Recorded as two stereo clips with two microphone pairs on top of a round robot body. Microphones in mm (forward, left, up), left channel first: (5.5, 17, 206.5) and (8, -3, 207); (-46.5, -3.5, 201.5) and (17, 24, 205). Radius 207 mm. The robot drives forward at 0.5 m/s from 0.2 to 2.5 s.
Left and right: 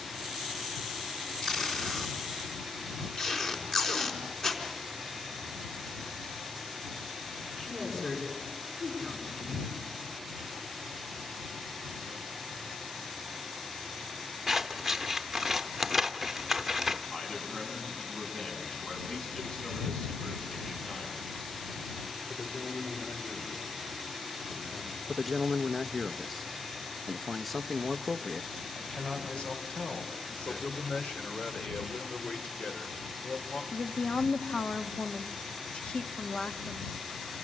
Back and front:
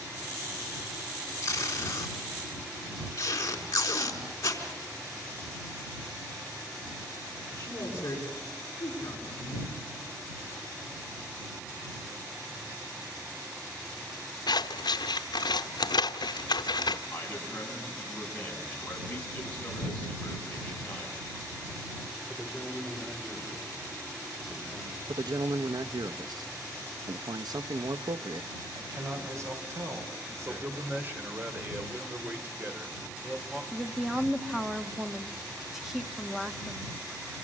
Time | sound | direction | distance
1.4 | tape being pulled | 155° left | 3.5 m
7.5 | a man speaking | 150° left | 10 m
14.5 | scissors | 165° right | 1.0 m
17.1 | a man speaking | 135° left | 9 m
22.3 | a man speaking | 110° left | 4 m
25.1 | a man speaking | 10° left | 0.8 m
28.8 | a man speaking | 65° left | 6 m
30.4 | a man speaking | 85° left | 4 m
33.7 | a woman speaking | 110° left | 2 m